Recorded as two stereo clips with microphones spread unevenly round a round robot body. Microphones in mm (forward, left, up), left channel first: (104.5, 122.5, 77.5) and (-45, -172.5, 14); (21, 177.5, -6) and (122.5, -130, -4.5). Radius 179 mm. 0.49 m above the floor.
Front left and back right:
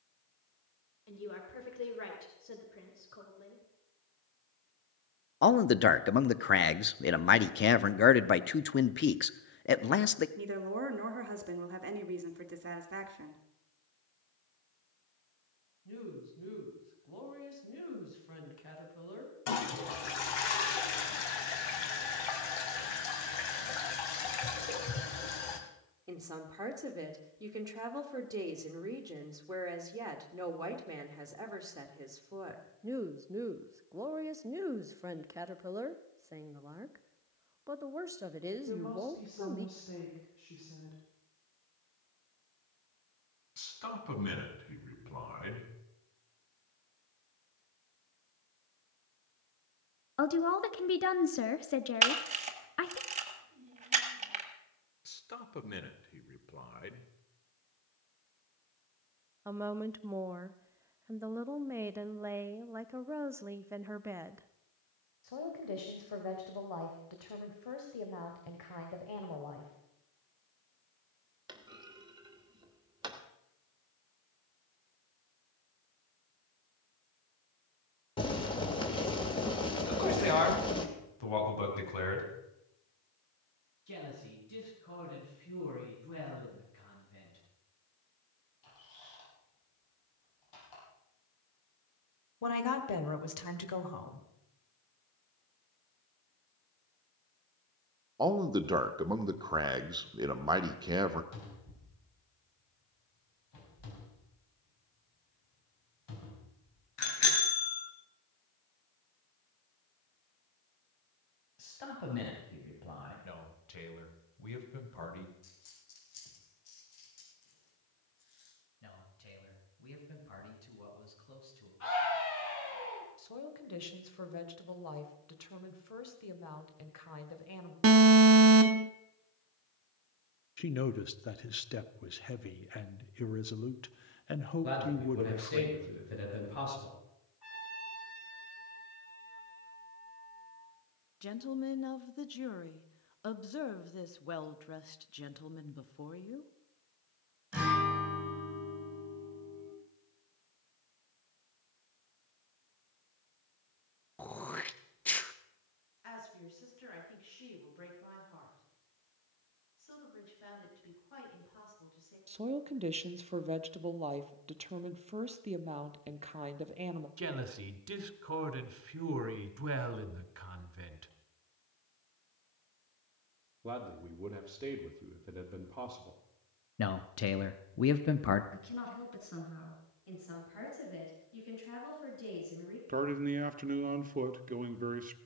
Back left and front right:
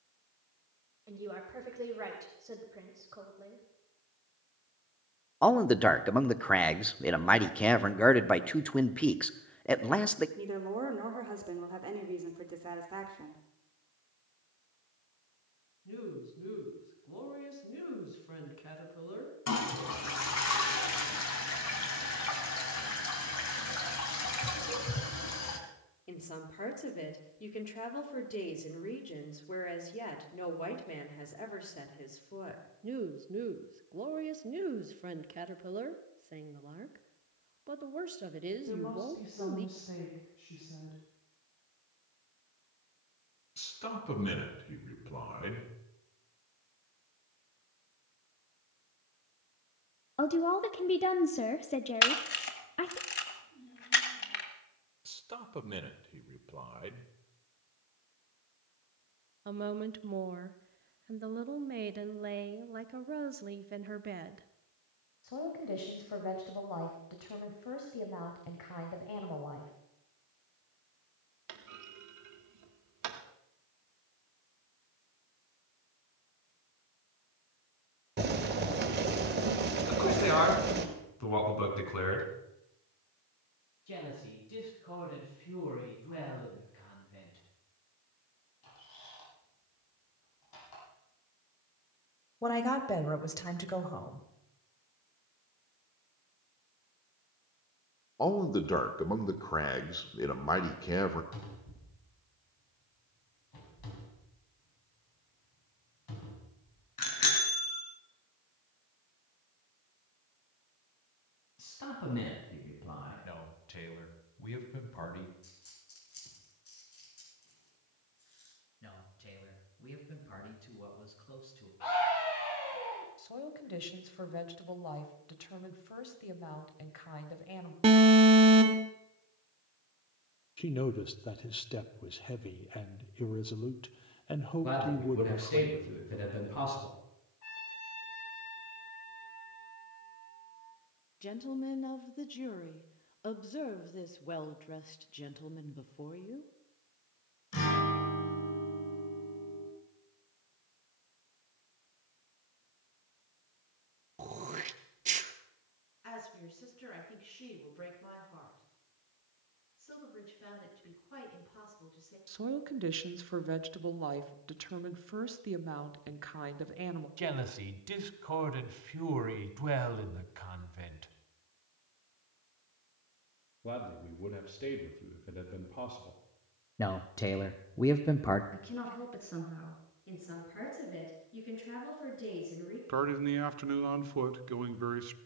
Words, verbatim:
"And you are perfectly right," said the prince, coldly. All in the dark, among the crags, in a mighty cavern guarded by two twin peaks, at last they. In some parts of it, you can travel for days in regions where as yet no white man has ever set his foot. "News, news, glorious news, friend Caterpillar," sang the Lark. "But the worst of it is There you must be won't some believe." mistake, she said. Stop a minute, he replied. "I'll do all that can be done, sir," said Jerry. "I think." Stop a minute, he replied. A moment more, and the little maiden lay like a rose leaf in her bed. Soil conditions for vegetable life determine first the amount and kind of animal life. Of course they are, the Wobblebug declared. Jealousy, discord, and fury dwell in the convent. When I got better, it was time to go home. All in the dark, among the crags, in a mighty cavern. Stop a minute, he replied. No, Taylor, we have been party. No, Taylor, we have been party to what was close to. Soil conditions for vegetable life determine first the amount and kind of animal. She noticed that his step was heavy and irresolute, and hoped Gladly he would, would have stayed with you if it had been possible. Gentlemen of the jury, observe this well-dressed gentleman before you. As for your sister, I think she will break my heart. Silverbridge found it to be quite impossible to say. Soil conditions for vegetable life determine first the amount and kind of animal. Jealousy, discord, and fury dwell in the convent. Gladly we would have stayed with you if it had been possible. No, Taylor, we have been part. I cannot help it somehow. In some parts of it, you can travel for days in regions. Started in the afternoon on foot, going very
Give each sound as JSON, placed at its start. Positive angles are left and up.
{"t": 1.1, "sound": "a woman speaking", "azimuth_deg": 10, "distance_m": 3.0}
{"t": 5.4, "sound": "a man speaking", "azimuth_deg": 30, "distance_m": 0.7}
{"t": 10.4, "sound": "a woman speaking", "azimuth_deg": -145, "distance_m": 1.2}
{"t": 15.8, "sound": "a woman speaking", "azimuth_deg": 95, "distance_m": 5.0}
{"t": 19.5, "sound": "a toilet flushing", "azimuth_deg": 70, "distance_m": 2.5}
{"t": 26.1, "sound": "a woman speaking", "azimuth_deg": 175, "distance_m": 1.8}
{"t": 32.8, "sound": "a woman speaking", "azimuth_deg": -85, "distance_m": 0.8}
{"t": 38.7, "sound": "a woman speaking", "azimuth_deg": 110, "distance_m": 3.0}
{"t": 43.6, "sound": "a man speaking", "azimuth_deg": 40, "distance_m": 5.5}
{"t": 50.2, "sound": "a woman speaking", "azimuth_deg": 65, "distance_m": 0.7}
{"t": 52.0, "sound": "a camera shutter", "azimuth_deg": 170, "distance_m": 1.1}
{"t": 55.0, "sound": "a man speaking", "azimuth_deg": 0, "distance_m": 1.5}
{"t": 59.5, "sound": "a woman speaking", "azimuth_deg": -70, "distance_m": 0.7}
{"t": 65.2, "sound": "a woman speaking", "azimuth_deg": 95, "distance_m": 2.0}
{"t": 71.5, "sound": "a clunk", "azimuth_deg": -45, "distance_m": 1.5}
{"t": 78.2, "sound": "boiling", "azimuth_deg": -15, "distance_m": 2.0}
{"t": 79.9, "sound": "a man speaking", "azimuth_deg": 75, "distance_m": 4.5}
{"t": 83.9, "sound": "a man speaking", "azimuth_deg": 110, "distance_m": 9.0}
{"t": 88.6, "sound": "a squeak", "azimuth_deg": 95, "distance_m": 7.5}
{"t": 92.4, "sound": "a woman speaking", "azimuth_deg": 30, "distance_m": 2.0}
{"t": 98.2, "sound": "a man speaking", "azimuth_deg": -175, "distance_m": 0.8}
{"t": 101.3, "sound": "a cupboard door", "azimuth_deg": 100, "distance_m": 4.5}
{"t": 107.0, "sound": "a bicycle bell", "azimuth_deg": 85, "distance_m": 3.5}
{"t": 111.6, "sound": "a man speaking", "azimuth_deg": 75, "distance_m": 3.5}
{"t": 113.2, "sound": "a man speaking", "azimuth_deg": 100, "distance_m": 3.0}
{"t": 115.4, "sound": "a dropped coin", "azimuth_deg": 60, "distance_m": 5.0}
{"t": 118.8, "sound": "a man speaking", "azimuth_deg": 60, "distance_m": 7.0}
{"t": 121.8, "sound": "a scream", "azimuth_deg": 120, "distance_m": 9.0}
{"t": 123.2, "sound": "a woman speaking", "azimuth_deg": 110, "distance_m": 2.0}
{"t": 127.8, "sound": "an alarm", "azimuth_deg": -145, "distance_m": 0.9}
{"t": 130.6, "sound": "a man speaking", "azimuth_deg": 65, "distance_m": 0.8}
{"t": 134.6, "sound": "a man speaking", "azimuth_deg": 85, "distance_m": 8.5}
{"t": 137.4, "sound": "a trumpet", "azimuth_deg": 155, "distance_m": 9.0}
{"t": 141.2, "sound": "a woman speaking", "azimuth_deg": 75, "distance_m": 0.8}
{"t": 147.5, "sound": "a guitar", "azimuth_deg": 160, "distance_m": 5.5}
{"t": 154.2, "sound": "throat clearing", "azimuth_deg": -40, "distance_m": 0.7}
{"t": 156.0, "sound": "a woman speaking", "azimuth_deg": 65, "distance_m": 9.5}
{"t": 162.3, "sound": "a woman speaking", "azimuth_deg": -80, "distance_m": 1.0}
{"t": 167.2, "sound": "a man speaking", "azimuth_deg": -80, "distance_m": 1.4}
{"t": 173.6, "sound": "a man speaking", "azimuth_deg": 175, "distance_m": 1.5}
{"t": 176.8, "sound": "a man speaking", "azimuth_deg": 35, "distance_m": 0.8}
{"t": 178.5, "sound": "a woman speaking", "azimuth_deg": 25, "distance_m": 7.5}
{"t": 180.1, "sound": "a woman speaking", "azimuth_deg": 55, "distance_m": 7.0}
{"t": 182.9, "sound": "a man speaking", "azimuth_deg": -70, "distance_m": 1.0}